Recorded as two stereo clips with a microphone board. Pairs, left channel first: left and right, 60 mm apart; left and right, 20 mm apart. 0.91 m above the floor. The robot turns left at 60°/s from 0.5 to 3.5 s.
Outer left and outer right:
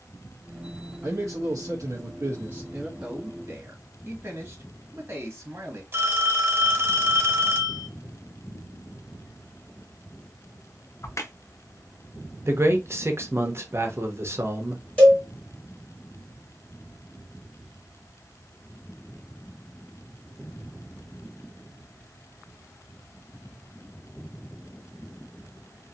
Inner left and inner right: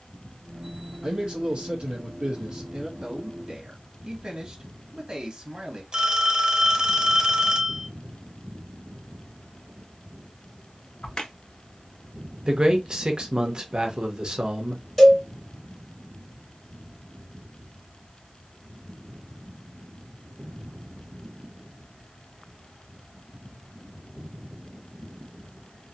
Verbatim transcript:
I mix a little sentiment with business, and I... So there, he finished with a smiley. The Great Six-Month Battle of the Somme.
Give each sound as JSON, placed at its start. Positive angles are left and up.
{"t": 1.0, "sound": "a man speaking", "azimuth_deg": -50, "distance_m": 1.0}
{"t": 3.0, "sound": "a man speaking", "azimuth_deg": -15, "distance_m": 1.1}
{"t": 5.9, "sound": "a phone ringing", "side_deg": -40, "distance_m": 1.0}
{"t": 11.0, "sound": "a crack", "side_deg": 50, "distance_m": 0.7}
{"t": 12.5, "sound": "a man speaking", "side_deg": -45, "distance_m": 0.9}
{"t": 15.0, "sound": "a cowbell", "side_deg": 20, "distance_m": 1.5}